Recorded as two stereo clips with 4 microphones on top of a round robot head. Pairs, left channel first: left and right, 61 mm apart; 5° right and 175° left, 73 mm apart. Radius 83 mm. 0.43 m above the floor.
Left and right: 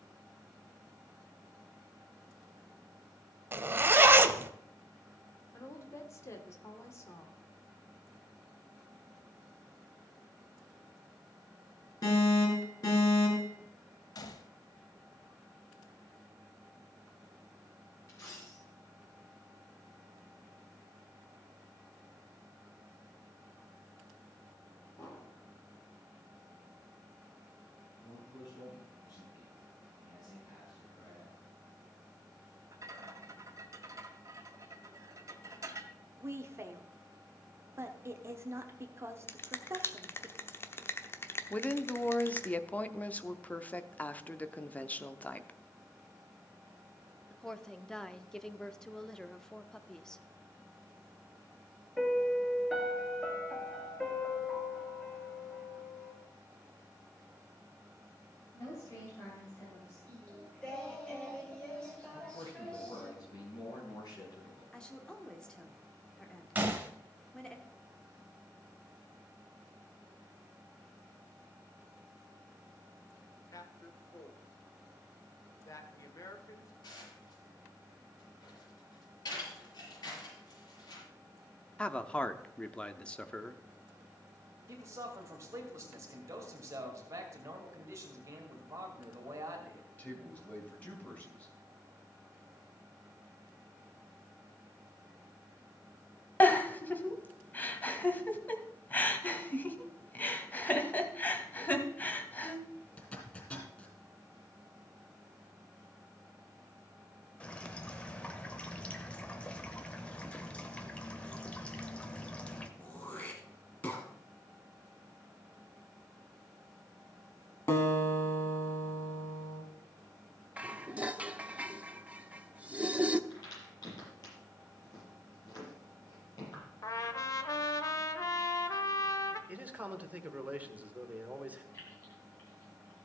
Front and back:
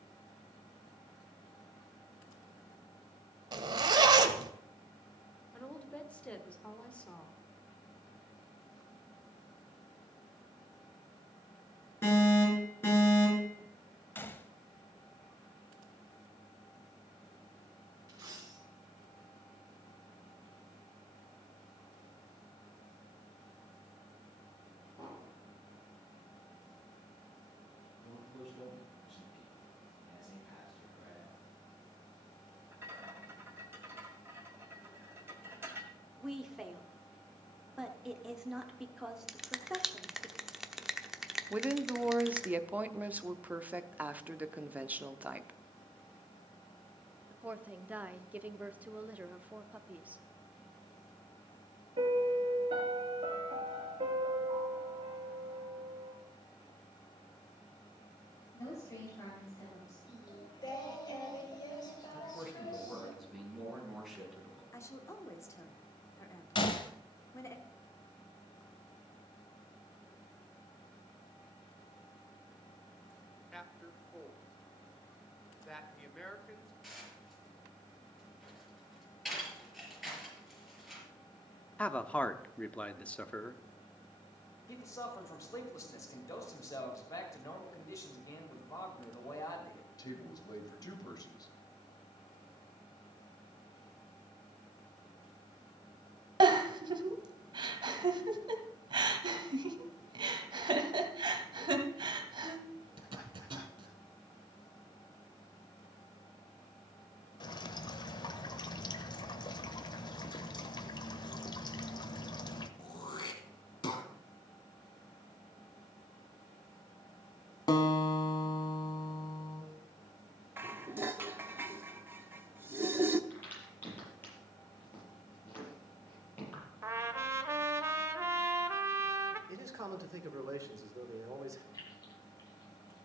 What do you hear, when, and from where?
3.5 s a zipper: 150° right, 0.6 m
5.5 s a woman speaking: 65° left, 1.5 m
12.0 s an alarm: 55° left, 5 m
14.2 s a gunshot: 60° left, 0.7 m
18.1 s a dropped coin: 130° left, 4 m
25.0 s an explosion: 45° left, 7 m
28.0 s a man speaking: 70° left, 7 m
32.7 s a rattle: 125° right, 1.7 m
36.2 s a woman speaking: 105° right, 1.3 m
39.3 s a finger snap: 90° left, 1.0 m
41.5 s a woman speaking: 125° left, 0.8 m
47.3 s a woman speaking: 155° left, 0.7 m
52.0 s a piano: 170° left, 2 m
58.5 s a woman speaking: 40° left, 3.5 m
60.1 s singing: 15° left, 3 m
62.1 s a man speaking: 85° left, 5.5 m
64.7 s a woman speaking: 20° left, 1.7 m
66.5 s a gunshot: 25° right, 1.0 m
73.5 s a man speaking: 75° left, 1.4 m
76.8 s dishes clattering: 80° left, 6 m
81.8 s a man speaking: 45° left, 0.8 m
84.7 s a man speaking: 50° right, 2.5 m
90.0 s a man speaking: 25° left, 2.5 m
96.4 s a giggle: 150° left, 1.2 m
103.0 s a zipper: 160° left, 4 m
107.4 s dripping: 15° left, 0.8 m
112.8 s throat clearing: 20° left, 1.3 m
117.7 s a guitar: 30° left, 1.1 m
120.6 s dishes clattering: 145° right, 0.8 m
123.3 s a crack: 60° left, 7 m
126.8 s a trumpet: 120° left, 1.0 m
129.5 s a man speaking: 150° right, 1.5 m
131.7 s keys jangling: 30° left, 3 m